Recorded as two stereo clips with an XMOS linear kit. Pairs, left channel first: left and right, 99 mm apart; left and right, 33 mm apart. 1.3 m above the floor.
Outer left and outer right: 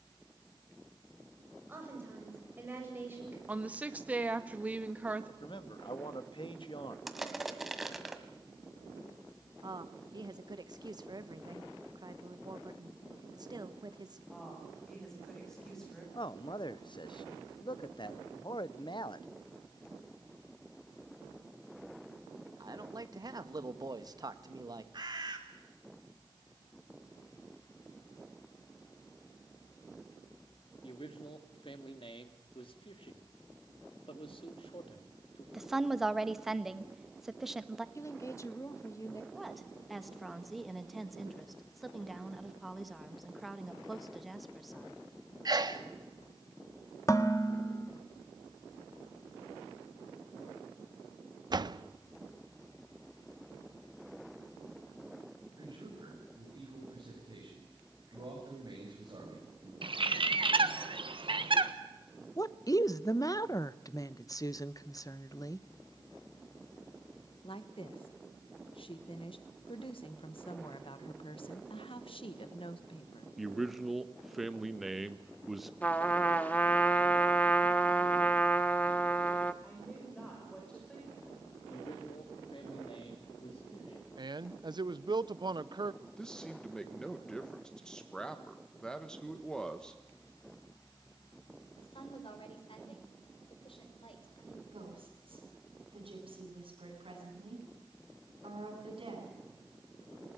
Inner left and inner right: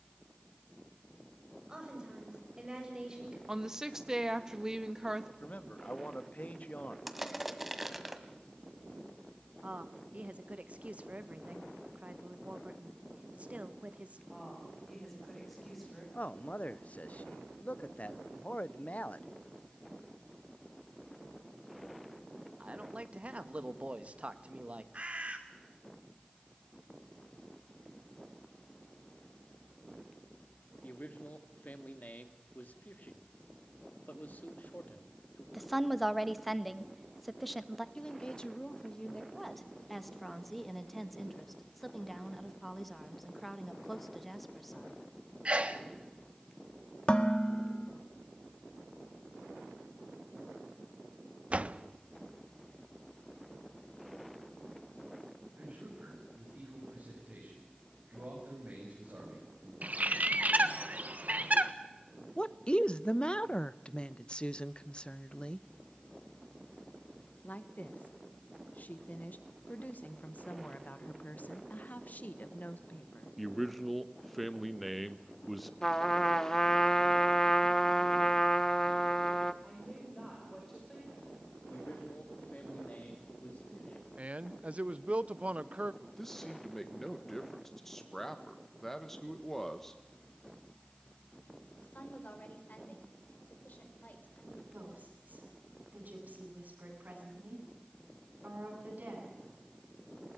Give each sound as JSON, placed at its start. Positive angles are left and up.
{"t": 1.7, "sound": "a woman speaking", "side_deg": -25, "distance_m": 8.0}
{"t": 3.5, "sound": "a woman speaking", "side_deg": -15, "distance_m": 1.6}
{"t": 5.4, "sound": "a man speaking", "side_deg": 65, "distance_m": 1.5}
{"t": 7.1, "sound": "crushing", "side_deg": -5, "distance_m": 1.7}
{"t": 9.6, "sound": "a woman speaking", "side_deg": -50, "distance_m": 1.5}
{"t": 14.3, "sound": "a woman speaking", "side_deg": 5, "distance_m": 7.5}
{"t": 16.1, "sound": "a man speaking", "side_deg": 60, "distance_m": 0.7}
{"t": 22.6, "sound": "a man speaking", "side_deg": -45, "distance_m": 1.5}
{"t": 24.9, "sound": "a bird", "side_deg": -55, "distance_m": 3.5}
{"t": 30.8, "sound": "a man speaking", "side_deg": 75, "distance_m": 2.0}
{"t": 35.5, "sound": "a woman speaking", "side_deg": -5, "distance_m": 1.3}
{"t": 38.0, "sound": "a woman speaking", "side_deg": 35, "distance_m": 1.4}
{"t": 39.3, "sound": "a woman speaking", "side_deg": 0, "distance_m": 2.0}
{"t": 45.5, "sound": "a sneeze", "side_deg": -50, "distance_m": 2.0}
{"t": 47.1, "sound": "dishes clattering", "side_deg": 35, "distance_m": 1.5}
{"t": 51.5, "sound": "a door slam", "side_deg": -50, "distance_m": 0.7}
{"t": 55.6, "sound": "a man speaking", "side_deg": -45, "distance_m": 8.5}
{"t": 59.8, "sound": "a bird", "side_deg": -65, "distance_m": 1.3}
{"t": 62.4, "sound": "a woman speaking", "side_deg": 40, "distance_m": 0.8}
{"t": 67.4, "sound": "a woman speaking", "side_deg": 75, "distance_m": 1.4}
{"t": 73.4, "sound": "a man speaking", "side_deg": 0, "distance_m": 1.0}
{"t": 75.8, "sound": "a trumpet", "side_deg": 15, "distance_m": 1.0}
{"t": 79.6, "sound": "a woman speaking", "side_deg": 10, "distance_m": 6.0}
{"t": 81.7, "sound": "a man speaking", "side_deg": 75, "distance_m": 2.5}
{"t": 84.2, "sound": "a man speaking", "side_deg": -50, "distance_m": 0.8}
{"t": 86.0, "sound": "a man speaking", "side_deg": 10, "distance_m": 1.5}
{"t": 91.8, "sound": "a woman speaking", "side_deg": 85, "distance_m": 4.5}
{"t": 94.7, "sound": "a woman speaking", "side_deg": -80, "distance_m": 9.0}